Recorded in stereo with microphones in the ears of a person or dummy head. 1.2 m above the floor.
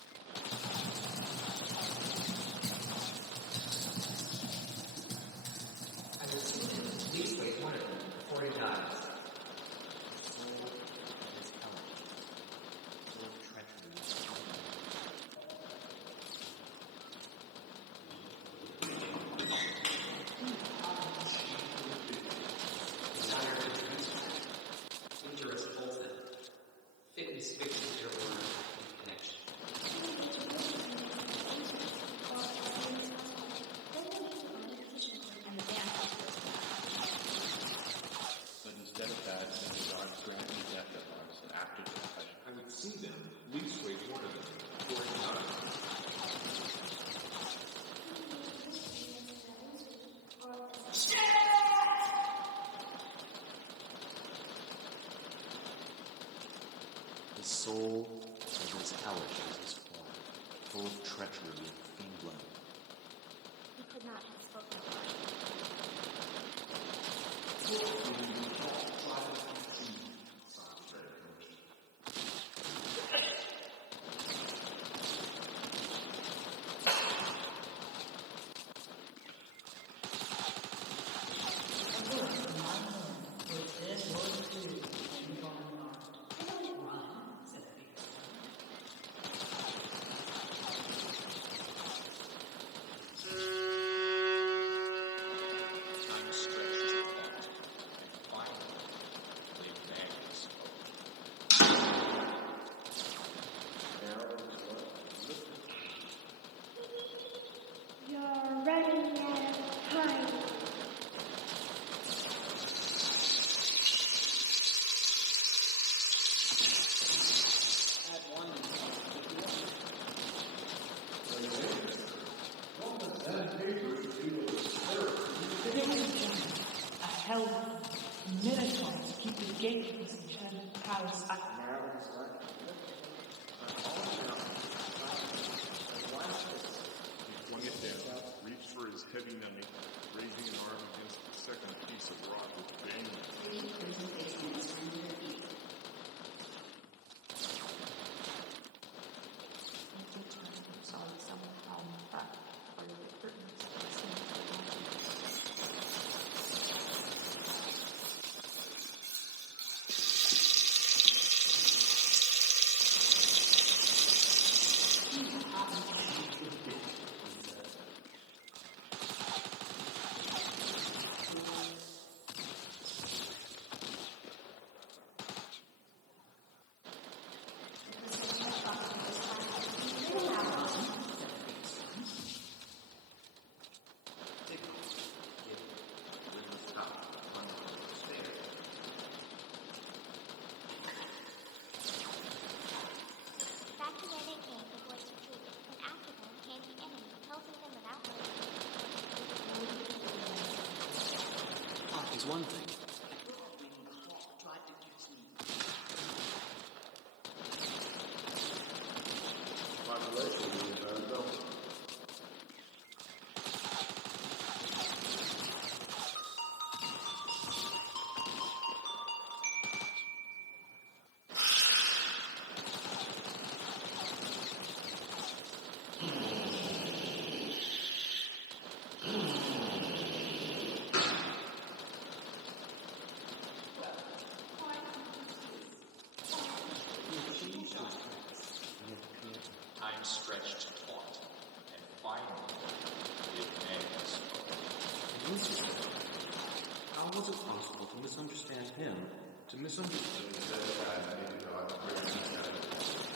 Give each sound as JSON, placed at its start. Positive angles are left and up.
{"t": 0.5, "sound": "typing on a keyboard", "side_deg": 50, "distance_m": 4.5}
{"t": 6.2, "sound": "a man speaking", "side_deg": 75, "distance_m": 4.5}
{"t": 10.1, "sound": "a man speaking", "side_deg": 50, "distance_m": 1.1}
{"t": 15.4, "sound": "a sliding door", "side_deg": 35, "distance_m": 0.5}
{"t": 20.4, "sound": "a man speaking", "side_deg": 20, "distance_m": 4.0}
{"t": 23.1, "sound": "a man speaking", "side_deg": 60, "distance_m": 3.0}
{"t": 29.9, "sound": "a woman speaking", "side_deg": 65, "distance_m": 2.5}
{"t": 35.5, "sound": "a woman speaking", "side_deg": 35, "distance_m": 1.4}
{"t": 38.6, "sound": "a man speaking", "side_deg": 30, "distance_m": 1.2}
{"t": 42.5, "sound": "a man speaking", "side_deg": 30, "distance_m": 1.2}
{"t": 48.0, "sound": "a woman speaking", "side_deg": 60, "distance_m": 3.5}
{"t": 50.9, "sound": "a shout", "side_deg": 60, "distance_m": 3.5}
{"t": 57.4, "sound": "a man speaking", "side_deg": -5, "distance_m": 0.6}
{"t": 63.8, "sound": "a woman speaking", "side_deg": -10, "distance_m": 0.6}
{"t": 67.7, "sound": "a man speaking", "side_deg": 65, "distance_m": 2.5}
{"t": 73.0, "sound": "a sneeze", "side_deg": 5, "distance_m": 1.8}
{"t": 76.9, "sound": "breaking glass", "side_deg": 10, "distance_m": 3.0}
{"t": 79.3, "sound": "a drawer", "side_deg": 65, "distance_m": 1.3}
{"t": 81.9, "sound": "a woman speaking", "side_deg": 5, "distance_m": 4.5}
{"t": 86.3, "sound": "a woman speaking", "side_deg": 45, "distance_m": 4.0}
{"t": 93.2, "sound": "a violin", "side_deg": -20, "distance_m": 0.8}
{"t": 96.0, "sound": "a man speaking", "side_deg": 60, "distance_m": 1.1}
{"t": 101.5, "sound": "a door slam", "side_deg": 75, "distance_m": 0.9}
{"t": 103.9, "sound": "a man speaking", "side_deg": -15, "distance_m": 1.8}
{"t": 105.7, "sound": "a child speaking", "side_deg": -40, "distance_m": 1.3}
{"t": 112.5, "sound": "frying", "side_deg": 55, "distance_m": 2.5}
{"t": 118.0, "sound": "a man speaking", "side_deg": 30, "distance_m": 1.5}
{"t": 121.3, "sound": "a man speaking", "side_deg": 5, "distance_m": 4.5}
{"t": 125.6, "sound": "a woman speaking", "side_deg": 10, "distance_m": 1.6}
{"t": 131.5, "sound": "a man speaking", "side_deg": -15, "distance_m": 1.5}
{"t": 137.3, "sound": "a man speaking", "side_deg": 60, "distance_m": 0.7}
{"t": 143.3, "sound": "a woman speaking", "side_deg": 55, "distance_m": 3.5}
{"t": 149.9, "sound": "a woman speaking", "side_deg": -70, "distance_m": 0.9}
{"t": 155.0, "sound": "cutlery clinking", "side_deg": -15, "distance_m": 3.0}
{"t": 159.9, "sound": "frying", "side_deg": -40, "distance_m": 1.0}
{"t": 165.1, "sound": "a man speaking", "side_deg": -15, "distance_m": 2.0}
{"t": 171.3, "sound": "a piano", "side_deg": 80, "distance_m": 1.1}
{"t": 177.9, "sound": "a woman speaking", "side_deg": 75, "distance_m": 2.5}
{"t": 180.0, "sound": "a woman speaking", "side_deg": 40, "distance_m": 1.2}
{"t": 184.5, "sound": "a man speaking", "side_deg": 75, "distance_m": 1.6}
{"t": 190.7, "sound": "a running tap", "side_deg": 40, "distance_m": 1.3}
{"t": 193.8, "sound": "a woman speaking", "side_deg": 5, "distance_m": 0.8}
{"t": 199.4, "sound": "a woman speaking", "side_deg": 55, "distance_m": 4.0}
{"t": 201.9, "sound": "a man speaking", "side_deg": 0, "distance_m": 0.6}
{"t": 203.2, "sound": "a man speaking", "side_deg": 70, "distance_m": 1.6}
{"t": 205.6, "sound": "snoring", "side_deg": -70, "distance_m": 1.8}
{"t": 209.7, "sound": "a man speaking", "side_deg": -20, "distance_m": 2.0}
{"t": 216.2, "sound": "a ringtone", "side_deg": 50, "distance_m": 1.4}
{"t": 219.4, "sound": "a chime", "side_deg": -10, "distance_m": 1.8}
{"t": 221.3, "sound": "a drill", "side_deg": 15, "distance_m": 4.5}
{"t": 226.0, "sound": "a drill", "side_deg": -5, "distance_m": 3.5}
{"t": 230.9, "sound": "a gunshot", "side_deg": 65, "distance_m": 1.2}
{"t": 233.7, "sound": "a woman speaking", "side_deg": 55, "distance_m": 3.5}
{"t": 237.1, "sound": "a woman speaking", "side_deg": 15, "distance_m": 0.8}
{"t": 239.8, "sound": "a man speaking", "side_deg": -5, "distance_m": 2.5}
{"t": 245.1, "sound": "a man speaking", "side_deg": 50, "distance_m": 0.9}
{"t": 250.1, "sound": "a man speaking", "side_deg": 25, "distance_m": 4.5}